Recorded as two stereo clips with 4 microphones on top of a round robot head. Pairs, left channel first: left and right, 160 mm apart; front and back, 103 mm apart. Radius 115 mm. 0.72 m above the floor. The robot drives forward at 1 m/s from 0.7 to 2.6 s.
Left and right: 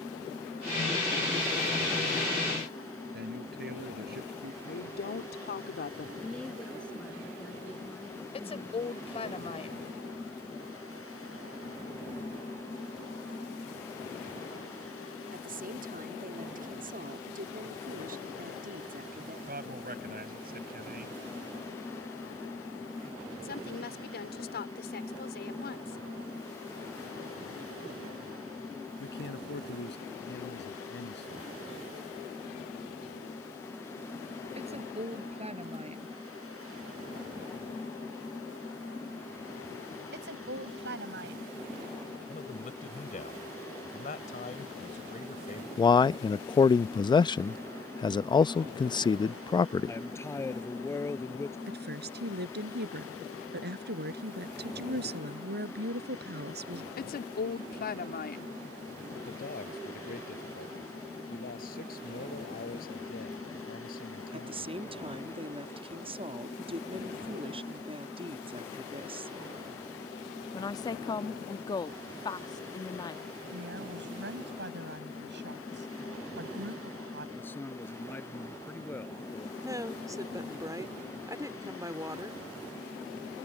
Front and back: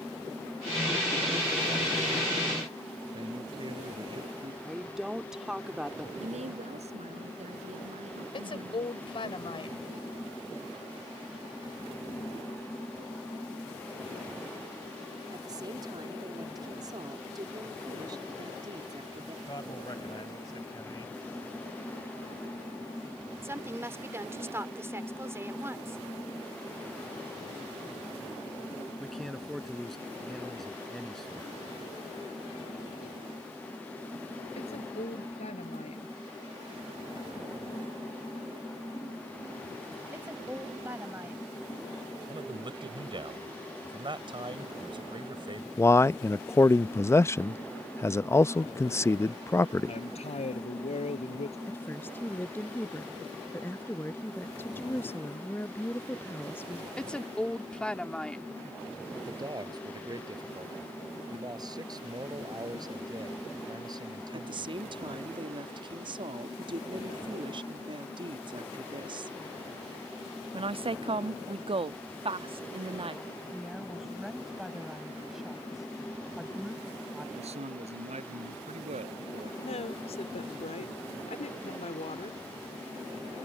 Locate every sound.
3.1 s a man speaking: 120° right
4.6 s a woman speaking: 95° left
6.2 s a woman speaking: 175° left
8.3 s a woman speaking: 35° left
15.3 s a woman speaking: 125° right
19.5 s a man speaking: 65° right
23.4 s a woman speaking: 115° left
29.0 s a man speaking: 90° left
34.5 s a woman speaking: 40° right
40.1 s a woman speaking: 100° right
42.3 s a man speaking: 140° left
45.8 s a man speaking: 50° left
49.9 s a man speaking: 15° left
51.7 s a woman speaking: 75° right
57.0 s a woman speaking: 80° left
59.1 s a man speaking: 130° left
64.3 s a woman speaking: 145° right
70.5 s a woman speaking: 155° left
73.5 s a woman speaking: 90° right
77.4 s a man speaking: 170° left
79.6 s a woman speaking: 20° right